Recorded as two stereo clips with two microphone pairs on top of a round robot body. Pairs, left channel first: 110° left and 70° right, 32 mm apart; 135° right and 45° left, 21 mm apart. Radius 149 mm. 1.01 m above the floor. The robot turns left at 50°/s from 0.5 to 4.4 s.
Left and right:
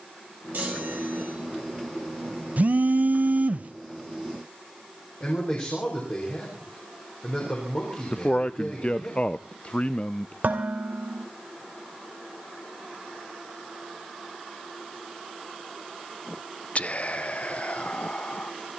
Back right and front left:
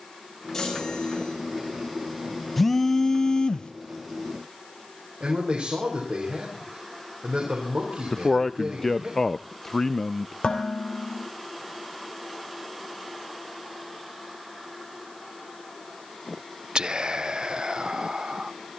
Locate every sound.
0.5 s a chime: 65° right, 7.5 m; by 1.3 s 105° right, 7.5 m
2.6 s a phone buzzing: 45° right, 0.9 m; by 3.7 s 105° right, 0.9 m
5.2 s a man speaking: 60° left, 4.5 m
8.1 s a man speaking: 155° left, 0.7 m
10.4 s dishes clattering: 95° right, 2.5 m
16.8 s whispering: 70° left, 0.9 m